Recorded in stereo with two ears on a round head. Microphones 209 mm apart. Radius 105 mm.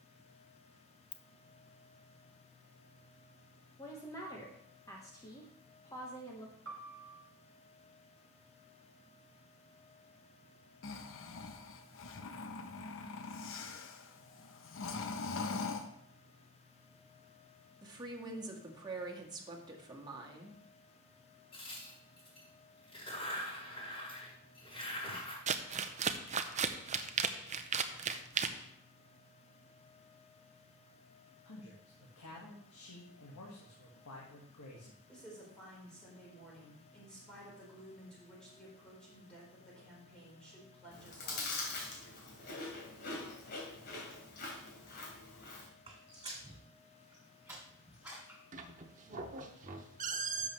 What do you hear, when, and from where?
1.1 s a ringtone: 25° left (ahead or behind), 0.7 m
3.8 s a woman speaking: 15° left (ahead or behind), 1.2 m
6.7 s a piano: 65° right (ahead or behind), 1.6 m
10.8 s snoring: 65° left (ahead or behind), 0.8 m
17.8 s a woman speaking: 20° right (ahead or behind), 1.6 m
21.5 s a crack: 25° left (ahead or behind), 5 m
25.5 s crumpling: 35° right (ahead or behind), 0.6 m
31.4 s a man speaking: 75° left (ahead or behind), 1.7 m
35.1 s a woman speaking: 5° left (ahead or behind), 4 m
40.9 s chewing: 50° left (ahead or behind), 2.5 m
45.9 s footsteps: 25° right (ahead or behind), 2.5 m; by 48.4 s 5° right (ahead or behind), 5.5 m
48.5 s a squeak: 35° right (ahead or behind), 0.8 m